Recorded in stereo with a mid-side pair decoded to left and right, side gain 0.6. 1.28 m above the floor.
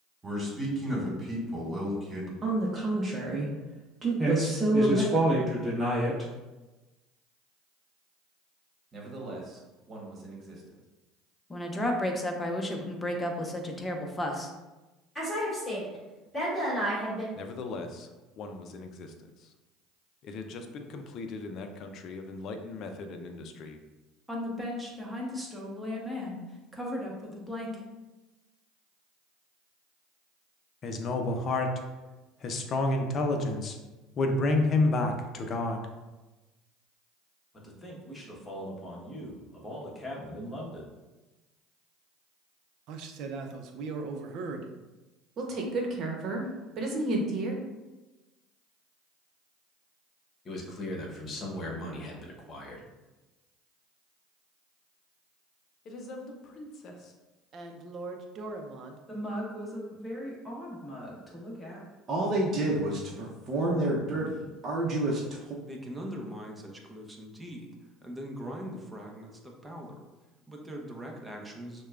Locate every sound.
0.2 s a man speaking: 20° right, 1.9 m
2.4 s a woman speaking: 30° right, 0.8 m
4.2 s a man speaking: straight ahead, 1.4 m
8.9 s a man speaking: 35° right, 1.3 m
11.5 s a woman speaking: 20° left, 0.7 m
15.2 s a woman speaking: 15° left, 1.8 m
17.4 s a man speaking: 55° left, 0.5 m
24.3 s a woman speaking: 5° right, 1.2 m
30.8 s a man speaking: 45° left, 0.6 m
37.5 s a man speaking: 20° left, 1.3 m
42.9 s a man speaking: 65° right, 0.6 m
45.4 s a woman speaking: 50° right, 1.0 m
50.5 s a man speaking: 45° left, 1.1 m
55.9 s a woman speaking: 55° left, 0.8 m
57.5 s a woman speaking: 45° right, 0.7 m
59.1 s a woman speaking: 10° left, 1.5 m
62.1 s a man speaking: 35° right, 0.8 m
65.6 s a man speaking: 10° right, 0.8 m